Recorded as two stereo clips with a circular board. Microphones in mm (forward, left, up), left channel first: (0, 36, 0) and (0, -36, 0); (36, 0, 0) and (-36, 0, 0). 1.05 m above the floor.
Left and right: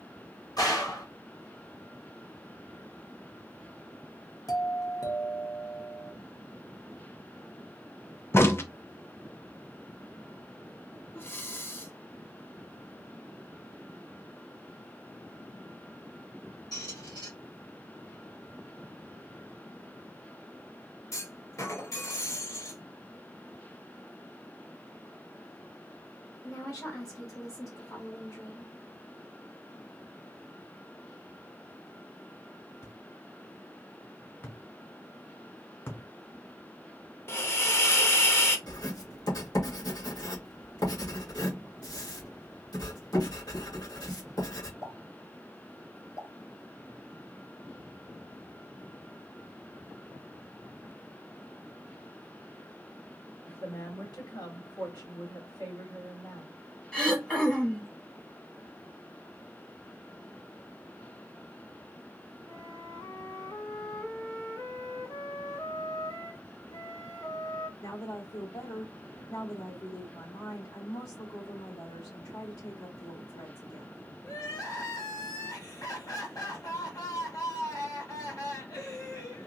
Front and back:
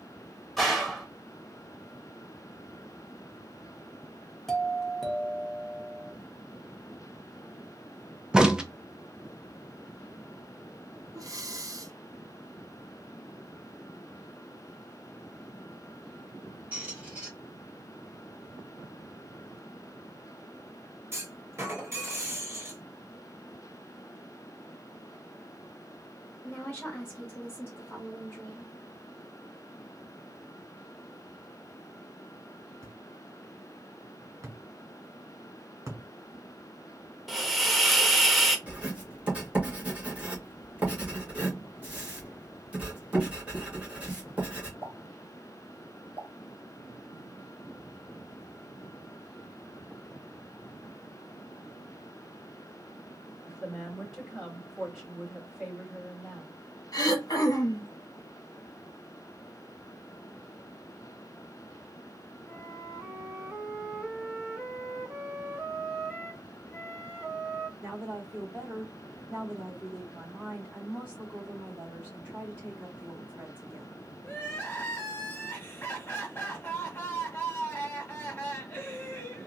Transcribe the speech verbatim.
Now I shall ask you to listen to the following dream. If the man were to come, fortune would have favored her in that. Now that I feel better, now that I've relieved my mind, I must look over my letters and try to take up the old threads again.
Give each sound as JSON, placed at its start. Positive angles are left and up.
{"t": 0.6, "sound": "a gunshot", "azimuth_deg": 85, "distance_m": 1.4}
{"t": 4.5, "sound": "a doorbell", "azimuth_deg": 80, "distance_m": 1.0}
{"t": 8.3, "sound": "a crack", "azimuth_deg": 105, "distance_m": 0.5}
{"t": 11.1, "sound": "breathing", "azimuth_deg": 145, "distance_m": 0.6}
{"t": 16.7, "sound": "a squeak", "azimuth_deg": 110, "distance_m": 2.0}
{"t": 21.1, "sound": "a clunk", "azimuth_deg": 130, "distance_m": 2.5}
{"t": 26.4, "sound": "a woman speaking", "azimuth_deg": 70, "distance_m": 2.0}
{"t": 32.8, "sound": "a thud", "azimuth_deg": 140, "distance_m": 1.7}
{"t": 37.3, "sound": "a hiss", "azimuth_deg": 95, "distance_m": 0.8}
{"t": 38.7, "sound": "writing", "azimuth_deg": 110, "distance_m": 1.9}
{"t": 44.8, "sound": "a pop", "azimuth_deg": 115, "distance_m": 2.5}
{"t": 53.5, "sound": "a woman speaking", "azimuth_deg": 95, "distance_m": 2.5}
{"t": 56.9, "sound": "throat clearing", "azimuth_deg": 10, "distance_m": 1.5}
{"t": 62.5, "sound": "a flute", "azimuth_deg": 95, "distance_m": 2.0}
{"t": 67.8, "sound": "a woman speaking", "azimuth_deg": 115, "distance_m": 2.5}
{"t": 74.2, "sound": "crying", "azimuth_deg": 65, "distance_m": 1.9}